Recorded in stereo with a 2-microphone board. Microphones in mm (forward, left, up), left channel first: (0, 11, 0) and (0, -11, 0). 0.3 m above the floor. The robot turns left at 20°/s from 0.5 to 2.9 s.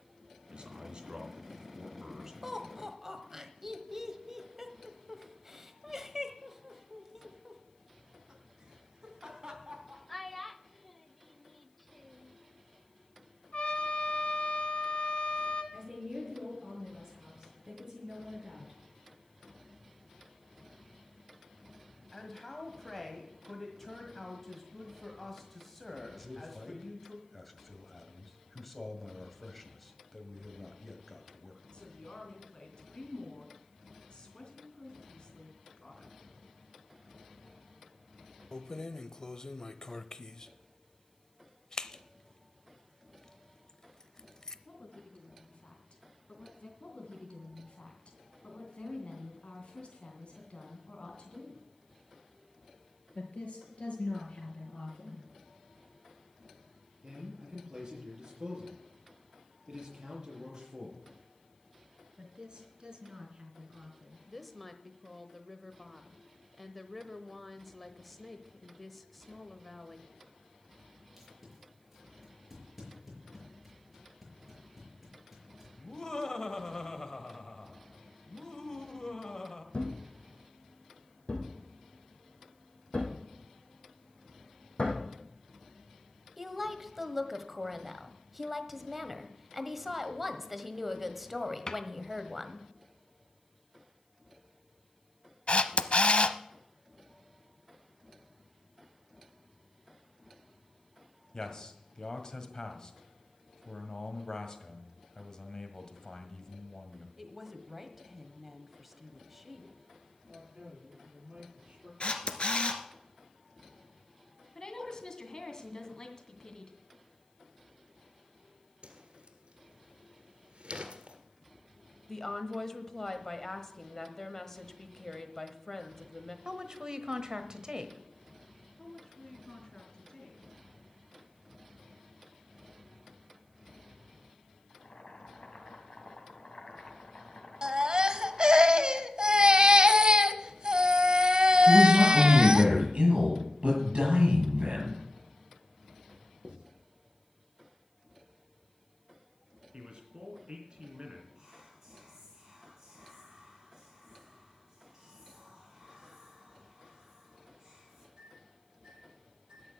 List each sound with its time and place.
0.5 s a man speaking: 125° right, 3 m; by 2.3 s 160° right, 3 m
2.4 s laughter: 10° right (ahead or behind), 1.2 m; by 7.6 s 15° right (ahead or behind), 1.2 m
8.0 s laughter: 35° right (ahead or behind), 3 m
10.1 s a child speaking: 5° left (ahead or behind), 0.5 m
13.5 s a trumpet: 65° left (ahead or behind), 1.7 m
15.7 s a woman speaking: 25° right (ahead or behind), 5.5 m
22.1 s a man speaking: 10° left (ahead or behind), 1.6 m
26.2 s a man speaking: 5° left (ahead or behind), 2.0 m
31.7 s a woman speaking: 45° left (ahead or behind), 3.5 m
38.5 s keys jangling: 35° left (ahead or behind), 0.6 m
44.6 s a woman speaking: 65° left (ahead or behind), 3.5 m
46.8 s a woman speaking: 60° left (ahead or behind), 3 m
53.1 s a woman speaking: 80° left, 4.5 m
57.0 s a man speaking: 30° right (ahead or behind), 6.5 m
62.2 s a woman speaking: 40° right (ahead or behind), 3 m
64.3 s a woman speaking: 5° left (ahead or behind), 0.9 m
71.2 s tape being pulled: 10° right (ahead or behind), 6 m
75.8 s laughter: 35° left (ahead or behind), 1.6 m
79.7 s a thud: 55° left (ahead or behind), 3 m
86.4 s a woman speaking: 5° right (ahead or behind), 1.3 m
91.7 s a cupboard door: 35° left (ahead or behind), 1.0 m
95.5 s a camera shutter: 65° left (ahead or behind), 0.7 m
101.3 s a man speaking: 35° left (ahead or behind), 1.8 m
107.2 s a woman speaking: 5° right (ahead or behind), 1.3 m
110.3 s a man speaking: 50° right (ahead or behind), 7 m
112.0 s a camera shutter: 55° left (ahead or behind), 1.4 m
114.5 s a woman speaking: 30° left (ahead or behind), 2 m
118.8 s a whoosh: 60° right (ahead or behind), 1.8 m
122.1 s a woman speaking: 20° left (ahead or behind), 1.1 m
126.5 s a woman speaking: 30° right (ahead or behind), 1.3 m
128.8 s a woman speaking: 40° left (ahead or behind), 4 m
134.7 s boiling: 55° left (ahead or behind), 2 m
137.6 s a baby crying: 40° right (ahead or behind), 0.8 m
141.7 s a man speaking: 55° right (ahead or behind), 7.5 m
146.4 s writing: 45° right (ahead or behind), 4.5 m
149.7 s a man speaking: 45° right (ahead or behind), 3 m
151.3 s whispering: 25° right (ahead or behind), 7.5 m
158.2 s a microwave: 40° right (ahead or behind), 6 m